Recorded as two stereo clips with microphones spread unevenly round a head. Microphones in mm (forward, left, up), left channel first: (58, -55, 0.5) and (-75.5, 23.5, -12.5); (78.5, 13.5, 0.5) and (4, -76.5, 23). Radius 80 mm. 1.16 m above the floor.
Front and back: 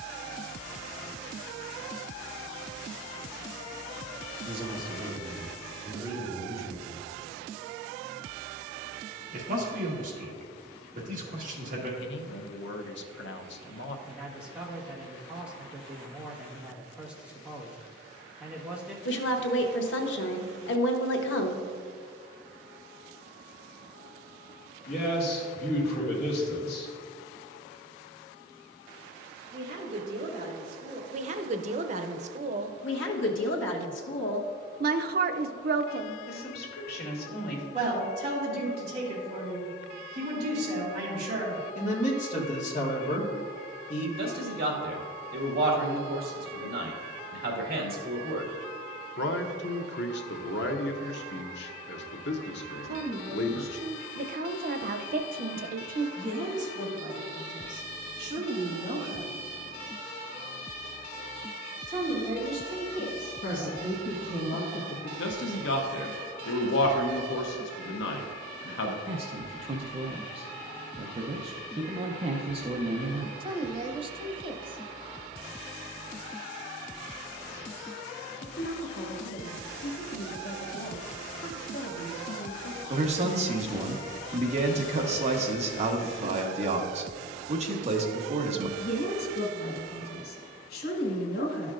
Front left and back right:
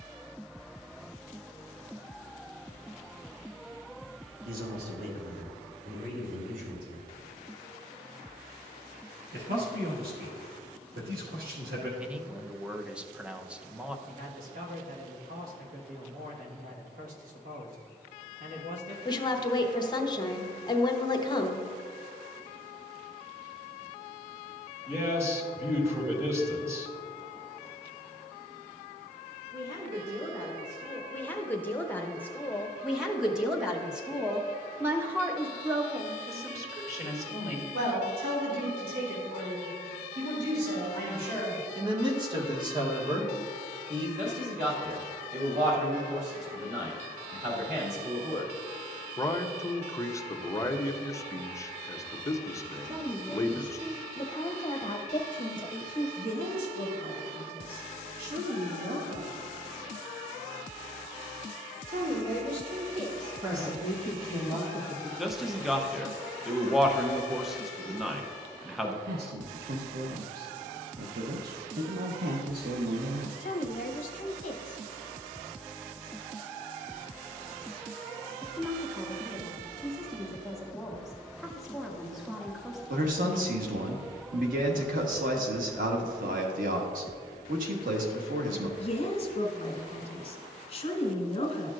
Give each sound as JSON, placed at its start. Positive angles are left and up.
{"t": 4.5, "sound": "a man speaking", "azimuth_deg": -160, "distance_m": 1.1}
{"t": 9.3, "sound": "a man speaking", "azimuth_deg": -170, "distance_m": 1.7}
{"t": 12.0, "sound": "a man speaking", "azimuth_deg": -45, "distance_m": 0.8}
{"t": 14.1, "sound": "a man speaking", "azimuth_deg": -125, "distance_m": 1.6}
{"t": 19.1, "sound": "a woman speaking", "azimuth_deg": -5, "distance_m": 1.0}
{"t": 24.9, "sound": "a man speaking", "azimuth_deg": -60, "distance_m": 2.5}
{"t": 29.5, "sound": "a woman speaking", "azimuth_deg": -170, "distance_m": 1.8}
{"t": 31.1, "sound": "a woman speaking", "azimuth_deg": 115, "distance_m": 0.6}
{"t": 32.8, "sound": "a woman speaking", "azimuth_deg": -45, "distance_m": 1.2}
{"t": 34.8, "sound": "a woman speaking", "azimuth_deg": 150, "distance_m": 0.5}
{"t": 36.3, "sound": "a woman speaking", "azimuth_deg": -60, "distance_m": 2.0}
{"t": 37.7, "sound": "a man speaking", "azimuth_deg": -160, "distance_m": 2.5}
{"t": 41.8, "sound": "a man speaking", "azimuth_deg": -75, "distance_m": 1.7}
{"t": 44.2, "sound": "a man speaking", "azimuth_deg": 180, "distance_m": 1.8}
{"t": 49.2, "sound": "a man speaking", "azimuth_deg": -10, "distance_m": 0.8}
{"t": 52.8, "sound": "a woman speaking", "azimuth_deg": 160, "distance_m": 2.5}
{"t": 54.1, "sound": "a woman speaking", "azimuth_deg": 110, "distance_m": 0.6}
{"t": 56.2, "sound": "a woman speaking", "azimuth_deg": -150, "distance_m": 1.9}
{"t": 61.9, "sound": "a woman speaking", "azimuth_deg": -145, "distance_m": 3.0}
{"t": 63.4, "sound": "a woman speaking", "azimuth_deg": -70, "distance_m": 1.5}
{"t": 65.2, "sound": "a man speaking", "azimuth_deg": -40, "distance_m": 0.9}
{"t": 69.0, "sound": "a man speaking", "azimuth_deg": -155, "distance_m": 0.7}
{"t": 73.4, "sound": "a woman speaking", "azimuth_deg": 85, "distance_m": 0.6}
{"t": 78.4, "sound": "a woman speaking", "azimuth_deg": -35, "distance_m": 1.1}
{"t": 82.9, "sound": "a man speaking", "azimuth_deg": -165, "distance_m": 1.1}
{"t": 88.8, "sound": "a woman speaking", "azimuth_deg": 10, "distance_m": 1.6}